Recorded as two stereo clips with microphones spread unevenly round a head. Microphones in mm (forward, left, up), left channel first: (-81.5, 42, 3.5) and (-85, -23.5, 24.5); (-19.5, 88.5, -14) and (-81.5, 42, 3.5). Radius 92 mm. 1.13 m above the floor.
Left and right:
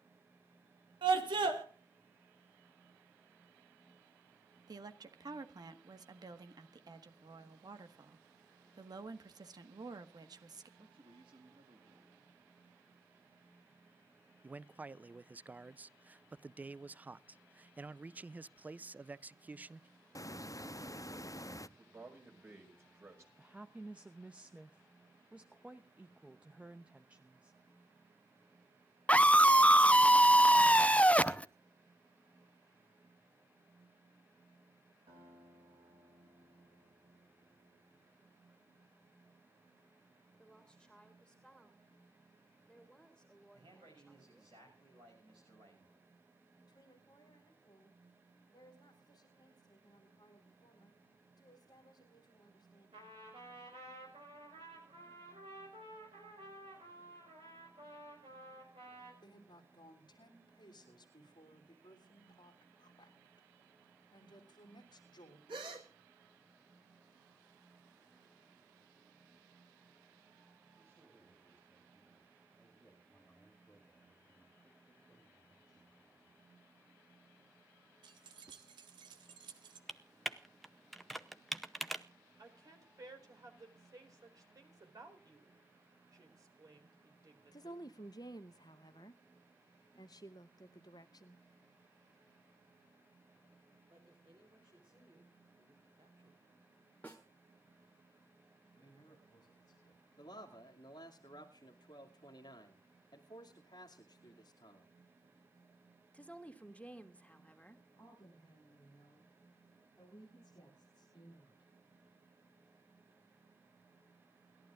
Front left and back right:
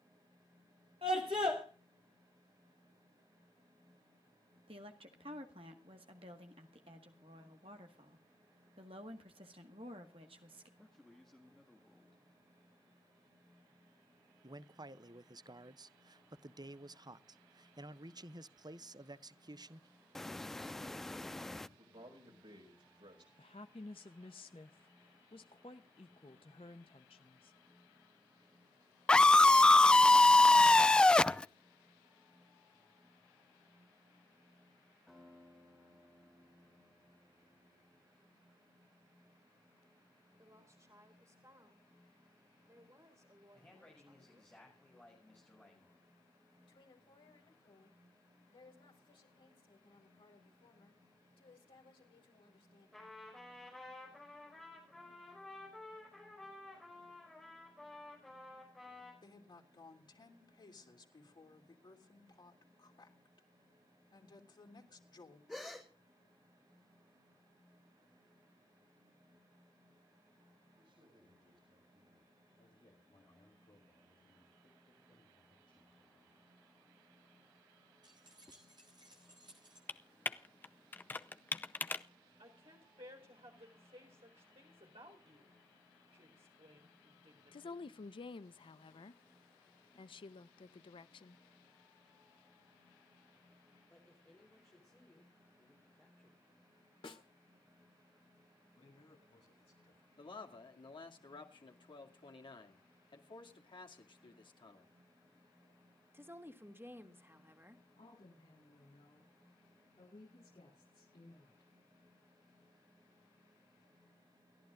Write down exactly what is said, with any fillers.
Arthur! The electric power plant was a building at the edge of Royal Waterfall, the low and persistent roar of which was scared. He went quietly with his guards, but the day was hot, and on reaching his place of execution, the happiness of Miss Smith was quite equal to her intentions. The lost child was found. There was a Lord. The handwriting is exactly like Mister Langmore. Between employer and employee, there is not sufficient pains taken on the part of the former to establish a mutual understanding. They had not gone ten paces before the earthen pot cracked, and at the next jolt, have them say such things about you, she exclaimed indignantly. 'Tis only from James, however, as she looked at the direction. But if anyone should see you, they would be captured. The lava, in the last eruption of twelve twenty-nine, had forced a passage through this tunnel. 'Tis only from James, however. Alden and are we his guests, you know.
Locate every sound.
1.0 s a scream: 80° right, 2.5 m
4.7 s a woman speaking: 115° right, 1.6 m
10.8 s a man speaking: 50° right, 1.6 m
14.4 s a man speaking: 170° right, 0.6 m
20.1 s a hiss: 130° left, 0.7 m
21.8 s a man speaking: 145° right, 5.5 m
23.4 s a woman speaking: 10° right, 0.7 m
29.1 s a scream: 85° left, 0.8 m
35.1 s a guitar: 55° right, 6.5 m
40.4 s a woman speaking: 175° left, 3 m
43.5 s a man speaking: 45° right, 7 m
46.6 s a woman speaking: 35° left, 5 m
52.9 s a trumpet: 50° right, 5 m
59.2 s a woman speaking: 60° left, 3.5 m
65.5 s a gasp: 55° right, 1.4 m
70.8 s a man speaking: 150° right, 6 m
72.6 s a man speaking: straight ahead, 3 m
78.0 s keys jangling: 80° right, 1.3 m
79.9 s typing on a keyboard: 30° left, 0.6 m
82.4 s a woman speaking: 125° right, 4.5 m
87.5 s a woman speaking: 45° left, 0.8 m
93.9 s a woman speaking: 40° right, 4 m
97.0 s a snare drum: straight ahead, 1.1 m
98.7 s a man speaking: 20° left, 7.5 m
100.2 s a man speaking: 50° left, 2.5 m
106.1 s a woman speaking: 150° left, 2.0 m
108.0 s a woman speaking: 10° left, 9 m